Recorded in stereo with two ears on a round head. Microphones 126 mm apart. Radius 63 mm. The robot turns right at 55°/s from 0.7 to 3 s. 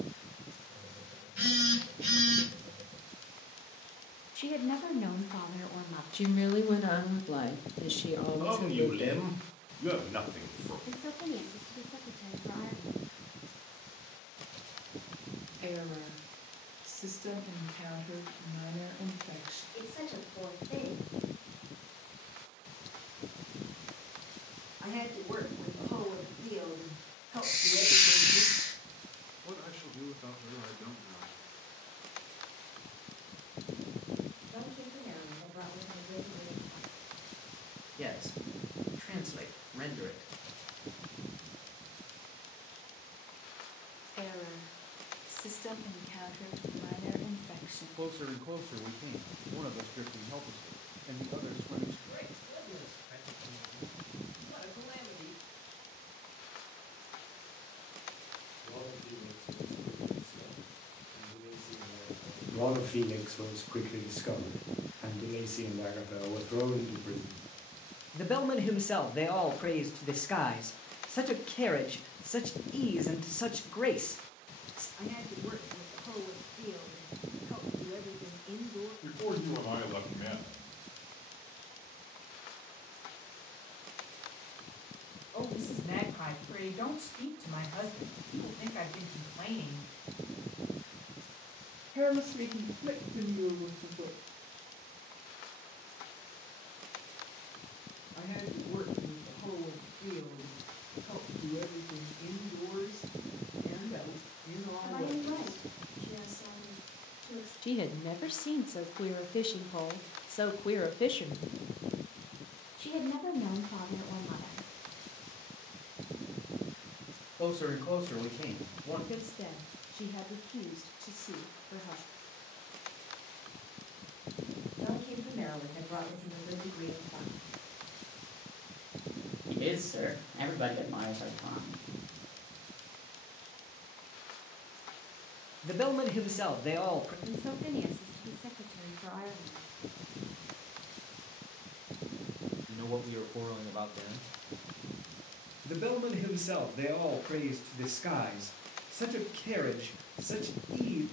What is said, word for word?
She had never known father or mother. She merely went on with life as she always oh, had lived. Oh, you Lim. You have nothing for... It's so convenient to be secretary for Ireland. Error. System encountered minor infection. It's such a poor thing. I had to work with the hoe in the field and help do everything. What I shall do without her, I don't know. John came to Maryland and brought with him a great degree of life. Yes. Translate. Render it. Error. System encountered minor infection. Closer and closer we came, one of us drifting helplessly, and the other swimming straight. Goodness, Princess Moon. What a calamity. Plodofelix was quickly discovered, and Delacy and Lagertha... Plodofelix was quickly discovered, and Delacy and Lagertha were thrown into prison. The bellman himself they all praised to the skies. Such a carriage, such ease, and such grace. I had to work with the hoe in the field and help do everything indoor. Before you and I left Manning. Oh, Missus Magpie, pray don't speak to my husband. He will think I've been complaining. Carelessly he flicked the mule with the whip. I had to work with the hoe in the field and help do everything indoors and out in all weathers. Have I any right? She asked softly. To ex- she had never seen so queer a fishing pole, so queer a fisherman. She had never known father or mother. Closer and closer we came. One. Instead, she had refused to see her husband. John came from Maryland and brought with him a good degree of pluck. He did, sir. Everybody admires our Tom. The bellman himself, they all... Pr- and so Phineas is to be secretary for Ireland. You know what we were quarreling about then? The bellman himself, they all praised to the skies. Such a carriage, such ease.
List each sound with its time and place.
1.4 s a phone buzzing: 170° right, 1.6 m; by 2.5 s 105° right, 1.6 m
4.3 s a woman speaking: 60° left (ahead or behind), 0.7 m
6.1 s a woman speaking: 45° left (ahead or behind), 0.7 m
8.4 s a man speaking: 10° right (ahead or behind), 1.0 m
10.9 s a woman speaking: 20° left (ahead or behind), 0.7 m
15.6 s a woman speaking: 45° right (ahead or behind), 1.2 m
19.7 s a woman speaking: 25° left (ahead or behind), 2.5 m
24.8 s a woman speaking: 20° right (ahead or behind), 1.7 m
27.4 s a hiss: 65° left (ahead or behind), 2 m
29.4 s a man speaking: 5° right (ahead or behind), 0.9 m
34.5 s a woman speaking: 70° right (ahead or behind), 1.9 m
38.0 s a man speaking: 5° right (ahead or behind), 1.2 m
44.1 s a woman speaking: 15° left (ahead or behind), 0.7 m
48.0 s a man speaking: 30° right (ahead or behind), 0.6 m
52.1 s a man speaking: 45° left (ahead or behind), 2.5 m
58.6 s a man speaking: 25° left (ahead or behind), 2 m
62.5 s a man speaking: 5° left (ahead or behind), 1.3 m
68.1 s a man speaking: 10° left (ahead or behind), 0.6 m
75.0 s a woman speaking: 5° right (ahead or behind), 0.8 m
79.0 s a man speaking: 30° left (ahead or behind), 1.7 m
85.3 s a woman speaking: 45° left (ahead or behind), 2 m
91.9 s a woman speaking: 45° right (ahead or behind), 1.1 m
98.2 s a woman speaking: 35° left (ahead or behind), 0.9 m
104.8 s a woman speaking: 50° left (ahead or behind), 2.5 m
107.6 s a woman speaking: 35° left (ahead or behind), 0.5 m
112.8 s a woman speaking: 40° left (ahead or behind), 0.7 m
117.4 s a man speaking: 20° left (ahead or behind), 1.1 m
119.1 s a woman speaking: 35° left (ahead or behind), 0.6 m
124.8 s a woman speaking: 15° left (ahead or behind), 2 m
129.5 s a man speaking: 40° right (ahead or behind), 1.4 m
135.6 s a man speaking: 10° left (ahead or behind), 0.7 m
137.2 s a woman speaking: 10° right (ahead or behind), 0.8 m
142.7 s a man speaking: 35° right (ahead or behind), 0.6 m
145.6 s a man speaking: 60° right (ahead or behind), 1.0 m